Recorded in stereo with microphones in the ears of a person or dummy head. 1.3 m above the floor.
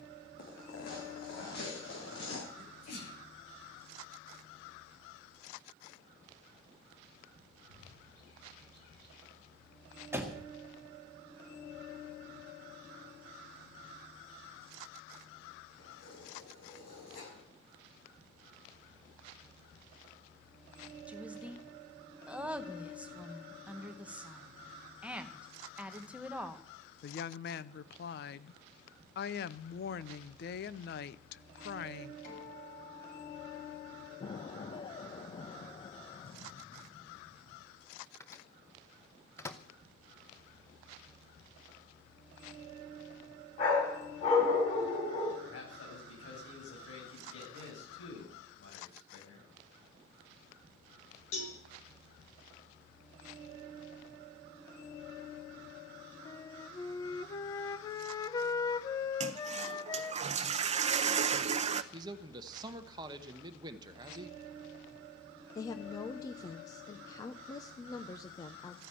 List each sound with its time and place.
0.4 s footsteps: 55° left (ahead or behind), 5.5 m; by 2.5 s 75° left (ahead or behind), 7 m
2.6 s a sneeze: 65° left (ahead or behind), 8 m
7.7 s a bird: 50° left (ahead or behind), 7.5 m
10.1 s a door slam: 15° right (ahead or behind), 1.7 m
15.8 s keys jangling: 60° left (ahead or behind), 6.5 m
21.1 s a woman speaking: 10° right (ahead or behind), 1.1 m
27.0 s a woman speaking: 55° left (ahead or behind), 0.6 m
32.2 s a guitar: 55° left (ahead or behind), 7 m
34.2 s an explosion: 25° left (ahead or behind), 1.0 m
38.2 s a microwave: 15° left (ahead or behind), 0.8 m
43.6 s a dog barking: 45° left (ahead or behind), 5.5 m
45.4 s a man speaking: 75° left (ahead or behind), 8 m
51.3 s a cowbell: 85° left, 8 m
56.2 s a flute: 25° left (ahead or behind), 0.6 m
59.2 s a toilet flushing: 35° right (ahead or behind), 0.6 m
61.9 s a man speaking: 20° right (ahead or behind), 1.0 m
65.5 s a woman speaking: 25° left (ahead or behind), 0.8 m